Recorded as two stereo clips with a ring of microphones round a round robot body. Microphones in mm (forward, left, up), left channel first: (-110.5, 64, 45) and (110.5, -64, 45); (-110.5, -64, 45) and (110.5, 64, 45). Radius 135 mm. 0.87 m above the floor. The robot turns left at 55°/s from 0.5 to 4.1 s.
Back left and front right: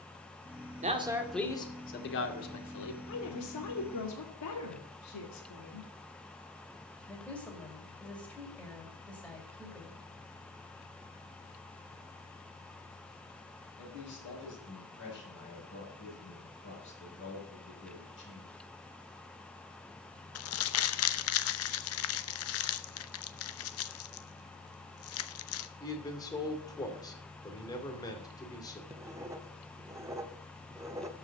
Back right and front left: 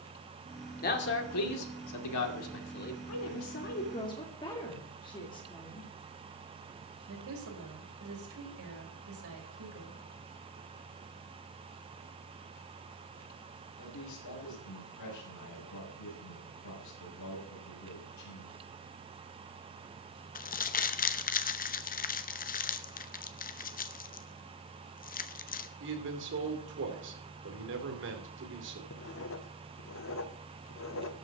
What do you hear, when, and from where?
0.8 s a man speaking: 95° right, 2.5 m; by 3.0 s 150° left, 2.5 m
3.1 s a woman speaking: 165° right, 2.5 m; by 5.9 s 135° left, 2.5 m
7.1 s a woman speaking: 65° left, 5 m
13.8 s a man speaking: 165° right, 5.5 m
20.4 s crumpling: 160° left, 0.8 m
25.8 s a man speaking: 75° left, 2.5 m
28.9 s writing: 110° right, 0.9 m